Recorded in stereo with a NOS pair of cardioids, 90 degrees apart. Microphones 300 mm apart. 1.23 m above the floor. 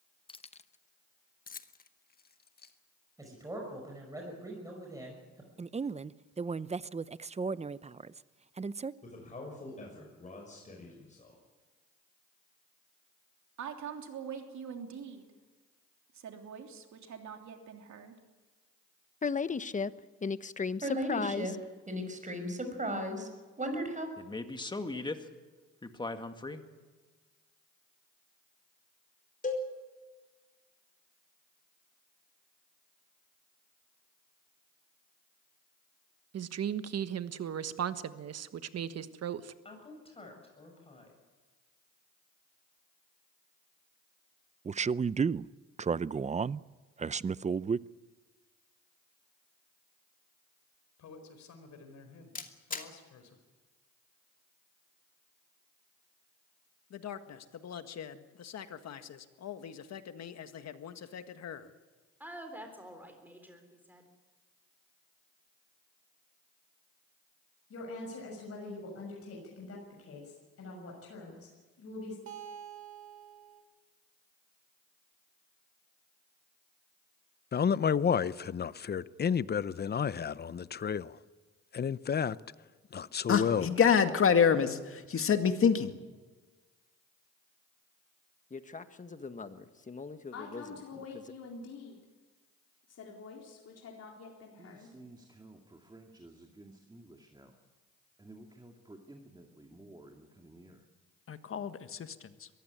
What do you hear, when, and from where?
0.3 s keys jangling: 20° left, 0.6 m; by 2.7 s 30° left, 1.9 m
3.2 s a man speaking: 10° right, 5.5 m
5.6 s a woman speaking: 20° right, 0.7 m
9.0 s a man speaking: 25° left, 6.5 m
13.6 s a woman speaking: 70° right, 3.5 m
19.2 s a woman speaking: 25° left, 1.0 m
20.8 s a woman speaking: 25° right, 5.5 m
24.2 s a man speaking: 15° left, 2 m
29.4 s a cowbell: 25° left, 5 m
36.3 s a woman speaking: 55° right, 1.3 m
39.6 s a woman speaking: 20° left, 8 m
44.6 s a man speaking: 25° right, 0.5 m
51.0 s a man speaking: 70° left, 5 m
52.4 s a camera shutter: 25° left, 2.5 m
56.9 s a man speaking: 60° left, 1.8 m
62.2 s a woman speaking: 5° right, 4 m
67.7 s a woman speaking: 50° left, 6.5 m
72.3 s a guitar: 65° right, 4 m
77.5 s a man speaking: 35° left, 0.7 m
83.3 s a man speaking: 45° left, 2 m
88.5 s a man speaking: 25° left, 1.7 m
90.3 s a woman speaking: 55° left, 4 m
94.6 s a man speaking: 15° right, 2.5 m
101.3 s a woman speaking: 45° left, 1.5 m